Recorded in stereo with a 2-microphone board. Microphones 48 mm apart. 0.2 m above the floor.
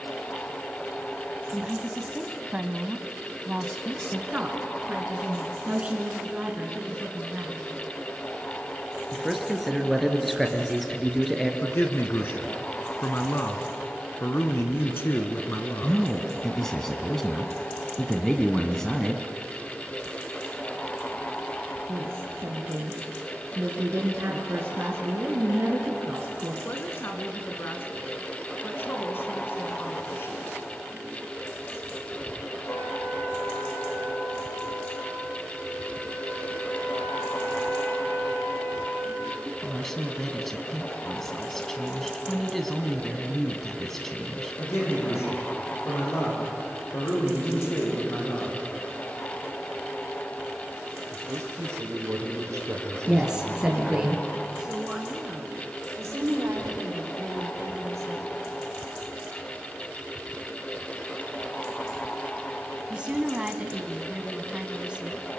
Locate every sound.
1.5 s a woman speaking: 20° right (ahead or behind), 1.1 m
4.3 s a woman speaking: 30° right (ahead or behind), 2.5 m
9.1 s a man speaking: centre (ahead or behind), 3 m
11.6 s a man speaking: 55° left (ahead or behind), 1.9 m
15.8 s a man speaking: 10° left (ahead or behind), 1.3 m
21.9 s a woman speaking: 55° right (ahead or behind), 2.5 m
26.6 s a woman speaking: 50° left (ahead or behind), 2.5 m
32.7 s a trumpet: 60° left (ahead or behind), 2.5 m
39.5 s a woman speaking: 5° left (ahead or behind), 1.9 m
44.6 s a man speaking: 70° left (ahead or behind), 8.5 m
51.1 s a man speaking: 75° right (ahead or behind), 5 m
53.1 s a woman speaking: 15° right (ahead or behind), 3 m
54.6 s a woman speaking: 15° right (ahead or behind), 2.5 m
56.0 s a woman speaking: 75° right (ahead or behind), 5.5 m
62.9 s a woman speaking: 20° right (ahead or behind), 1.9 m